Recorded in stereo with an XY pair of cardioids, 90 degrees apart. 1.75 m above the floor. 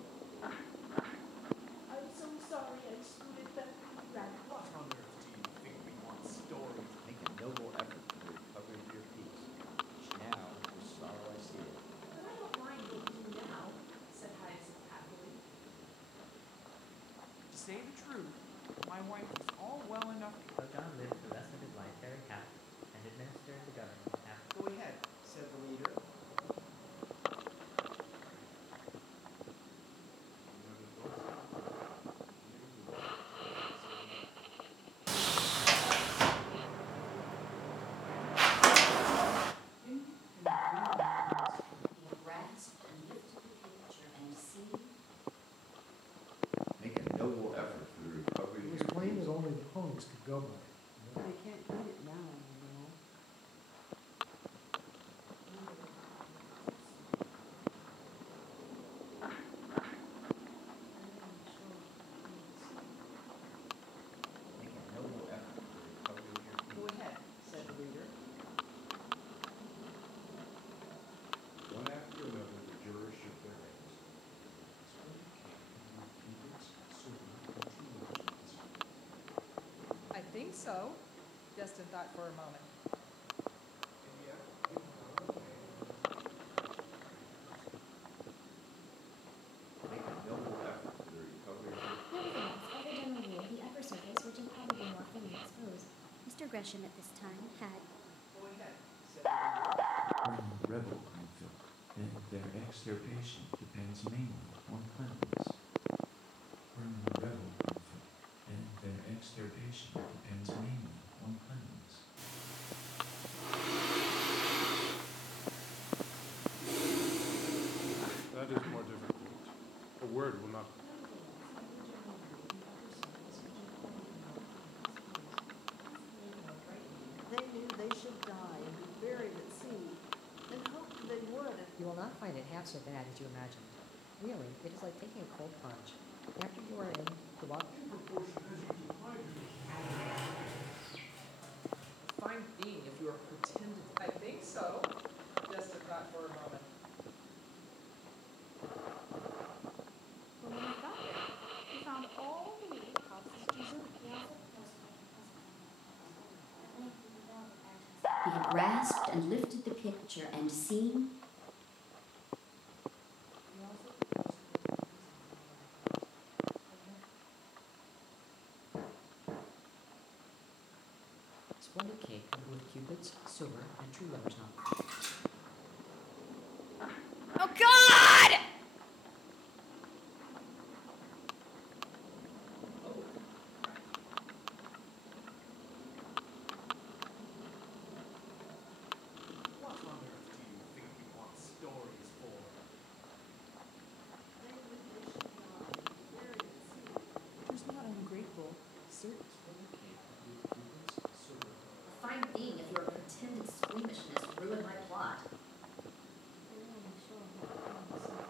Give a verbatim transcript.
I'm so sorry I scooted that rat. What on earth do you think we want stories? Make a noble effort to recover your peace. Which now, with sorrow I see it. But I don't mind what you do now, said Hyacinth happily. To say the truth, my wife is all well enough. So John lived the rest of his life very happy and administered the government happily. Go ahead, said the leader. Could go by. You know? They can't eat it now, you know. Make a noble effort to recover your peace. Go ahead, said the leader. One after another, the jurors shook their heads. I think so. Destin thought for a moment. Make a noble effort for the recovery. Nevertheless, other than the rule, the upper surface, which is probably more fully exposed, Mister Gresham at this time had. Go ahead, said the rebel Greenfield, and their extirpation depends mainly on cleanliness. Burn the rebel Greenfield, and their extirpation depends mainly on cleanliness. That is more difficult. A word will not. They knew they should die and be buried at sea, and hoped they would. You will not find it half so bad as you imagined. Really, it is like taking a cold plunge. After you are in, the walk. Fine thing if you are pretending. I think so. Just a thought for a moment. When we got there, we found all the little houses deserted. He had grasped and lifted the picture and seen. Splendid cake with cupids, silver, and true lovers knot. Oh God! What on earth do you think we want stories for? It was not ungrateful, certainly. Fine thing if your pretended squeamishness ruined my plot.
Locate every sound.
1.9 s a woman speaking: 45° left, 1.2 m
4.4 s a man speaking: 30° right, 1.8 m
7.0 s a man speaking: 20° right, 1.2 m
12.1 s a woman speaking: 40° right, 3.5 m
17.5 s a woman speaking: 55° left, 0.9 m
20.6 s a man speaking: 20° left, 1.0 m
24.5 s a man speaking: 55° left, 1.4 m
30.4 s a man speaking: 10° left, 2.5 m
35.1 s a sliding door: 55° right, 0.5 m
39.8 s a woman speaking: 20° right, 4.5 m
42.0 s a woman speaking: 30° right, 5 m
46.8 s a man speaking: 25° right, 4 m
48.6 s a man speaking: 20° left, 2.0 m
51.2 s a woman speaking: 45° left, 0.8 m
55.4 s a woman speaking: 45° right, 5 m
60.9 s a woman speaking: 5° left, 3.5 m
64.6 s a man speaking: 10° left, 4 m
66.8 s a man speaking: 50° left, 1.2 m
71.7 s a man speaking: 30° left, 1.4 m
74.9 s a man speaking: 55° left, 2 m
80.1 s a woman speaking: 35° left, 0.9 m
84.0 s a man speaking: 35° right, 5 m
89.9 s a man speaking: 45° right, 2.5 m
92.1 s a woman speaking: 25° left, 2 m
96.3 s a woman speaking: 40° right, 0.6 m
98.3 s a man speaking: 5° right, 4 m
100.2 s a man speaking: 5° right, 1.1 m
106.7 s a man speaking: 65° left, 2.5 m
112.2 s breathing: 40° right, 3 m
118.3 s a woman speaking: 30° left, 1.0 m
120.8 s a woman speaking: 45° right, 3.5 m
127.3 s a woman speaking: 60° left, 1.1 m
131.8 s a man speaking: 35° left, 0.8 m
137.7 s a man speaking: 5° right, 3.5 m
139.3 s a sliding door: 10° right, 2.5 m
142.0 s a woman speaking: 45° right, 1.6 m
144.0 s a woman speaking: 45° right, 5 m
150.4 s a woman speaking: 20° right, 1.1 m
154.0 s a woman speaking: 55° right, 4.5 m
158.2 s a woman speaking: 35° left, 2 m
163.5 s a woman speaking: 20° right, 3 m
171.6 s a man speaking: 20° left, 1.4 m
174.6 s a splash: 15° right, 5 m
177.4 s a shout: 30° left, 0.5 m
182.8 s a man speaking: 20° right, 3 m
189.6 s a man speaking: 25° left, 2 m
194.4 s a woman speaking: 30° right, 3.5 m
197.5 s a woman speaking: 60° left, 0.7 m
199.3 s a man speaking: 65° right, 2.5 m
201.9 s a woman speaking: 5° left, 4.5 m
206.5 s a woman speaking: 10° right, 1.3 m